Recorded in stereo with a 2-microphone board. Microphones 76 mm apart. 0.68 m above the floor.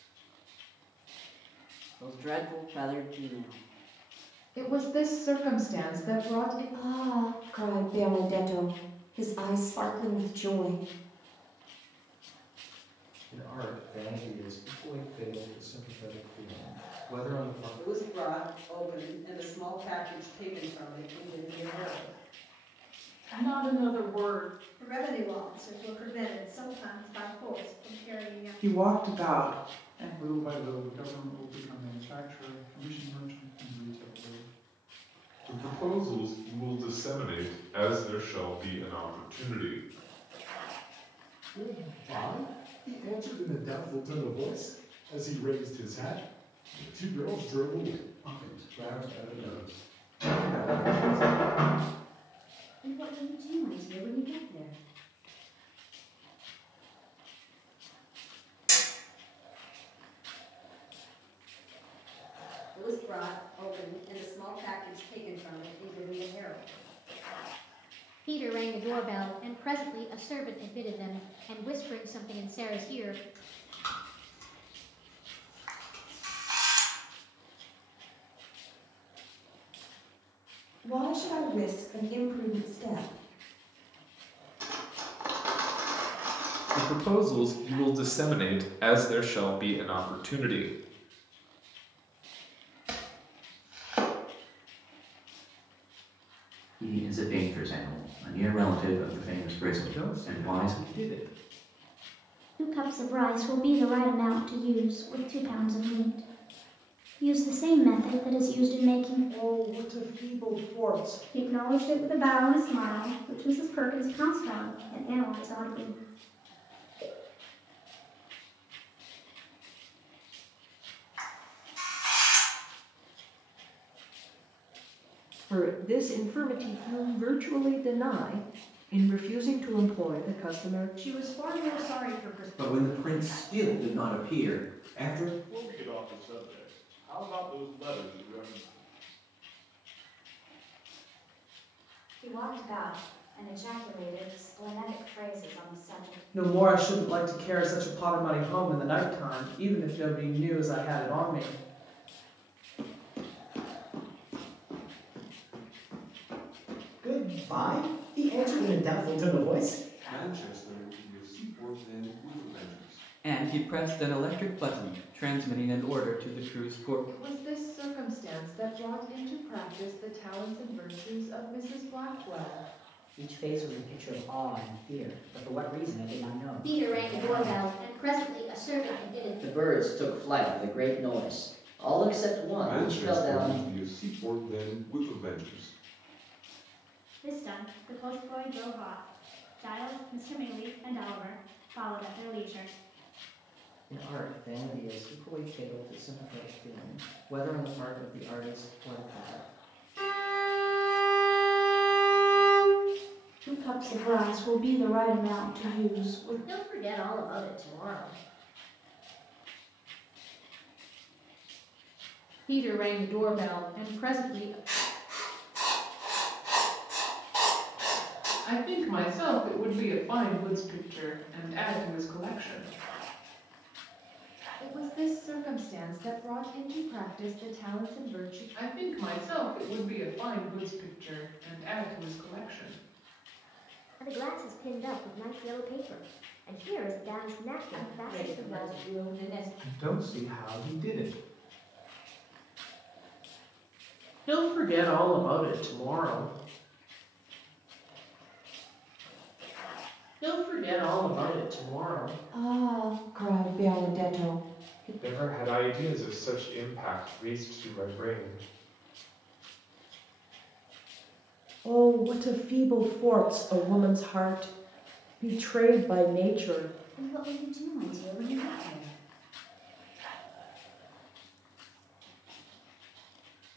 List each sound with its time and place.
2.0 s a man speaking: 10° right (ahead or behind), 0.5 m
4.6 s a woman speaking: 40° left (ahead or behind), 0.8 m
6.7 s a woman speaking: 35° left (ahead or behind), 0.9 m
13.3 s a man speaking: 40° right (ahead or behind), 1.2 m
17.8 s a woman speaking: 60° left (ahead or behind), 1.8 m
23.3 s a woman speaking: 30° right (ahead or behind), 1.1 m
24.8 s a woman speaking: 20° left (ahead or behind), 1.5 m
28.6 s a woman speaking: 30° right (ahead or behind), 0.7 m
30.2 s a man speaking: 5° left (ahead or behind), 1.4 m
35.5 s a man speaking: 20° right (ahead or behind), 1.1 m
41.5 s a man speaking: 40° left (ahead or behind), 1.9 m
48.2 s a man speaking: 40° left (ahead or behind), 1.7 m
50.2 s knocking: 70° left (ahead or behind), 1.8 m
52.8 s a woman speaking: 15° left (ahead or behind), 0.8 m
58.7 s hammering: 60° left (ahead or behind), 1.5 m
62.8 s a woman speaking: 45° left (ahead or behind), 1.6 m
68.3 s a woman speaking: 20° left (ahead or behind), 0.5 m
73.3 s chewing: 30° left (ahead or behind), 0.9 m
75.7 s a camera shutter: 60° right (ahead or behind), 0.6 m
80.8 s a woman speaking: 75° left (ahead or behind), 1.9 m
84.6 s cutlery clinking: 30° right (ahead or behind), 0.5 m
86.8 s a man speaking: 5° left (ahead or behind), 0.6 m
92.9 s chopping: 15° right (ahead or behind), 0.6 m
96.8 s a man speaking: 15° left (ahead or behind), 0.9 m
99.7 s a man speaking: 35° left (ahead or behind), 0.7 m
102.6 s a woman speaking: 15° right (ahead or behind), 0.7 m
109.3 s a woman speaking: 20° left (ahead or behind), 1.0 m
111.3 s a woman speaking: 30° left (ahead or behind), 1.0 m
117.0 s a pop: 30° left (ahead or behind), 0.8 m
121.2 s a camera shutter: 80° left, 1.8 m
125.5 s a woman speaking: 20° right (ahead or behind), 0.5 m
131.0 s a woman speaking: 5° left (ahead or behind), 0.6 m
132.6 s a man speaking: 10° left (ahead or behind), 0.9 m
135.4 s a man speaking: 25° right (ahead or behind), 0.9 m
142.2 s a woman speaking: 65° left (ahead or behind), 1.8 m
146.3 s a woman speaking: 10° left (ahead or behind), 0.7 m
152.8 s footsteps: centre (ahead or behind), 0.7 m; by 156.8 s 40° left (ahead or behind), 1.9 m
157.0 s a man speaking: 25° right (ahead or behind), 1.2 m
160.1 s a man speaking: 50° left (ahead or behind), 1.8 m
163.2 s a man speaking: 20° left (ahead or behind), 0.5 m
167.1 s a woman speaking: 20° left (ahead or behind), 1.4 m
173.2 s a man speaking: 15° right (ahead or behind), 0.8 m
176.6 s a woman speaking: 55° left (ahead or behind), 1.6 m
179.4 s a man speaking: 10° left (ahead or behind), 1.2 m
182.6 s a man speaking: 30° left (ahead or behind), 1.8 m
187.2 s a woman speaking: 30° right (ahead or behind), 0.9 m
193.9 s a man speaking: 30° left (ahead or behind), 0.6 m
200.0 s a violin: 25° left (ahead or behind), 1.2 m
203.5 s a woman speaking: 10° left (ahead or behind), 1.4 m
206.5 s a woman speaking: 20° left (ahead or behind), 0.7 m
212.5 s a woman speaking: 30° left (ahead or behind), 0.6 m
214.7 s writing: 30° left (ahead or behind), 1.5 m
218.4 s a woman speaking: 25° left (ahead or behind), 1.7 m
224.6 s a woman speaking: 10° right (ahead or behind), 0.8 m
228.5 s a woman speaking: 25° left (ahead or behind), 1.7 m
234.0 s a woman speaking: 30° left (ahead or behind), 0.6 m
237.7 s a woman speaking: 15° left (ahead or behind), 1.3 m
239.6 s a man speaking: 75° left (ahead or behind), 1.6 m
244.3 s a woman speaking: 25° left (ahead or behind), 0.6 m
250.2 s a woman speaking: 55° left (ahead or behind), 1.6 m
252.3 s a woman speaking: 5° right (ahead or behind), 1.2 m
255.0 s a man speaking: 60° left (ahead or behind), 1.9 m
261.6 s a woman speaking: 20° right (ahead or behind), 0.6 m
267.0 s a woman speaking: 50° left (ahead or behind), 0.9 m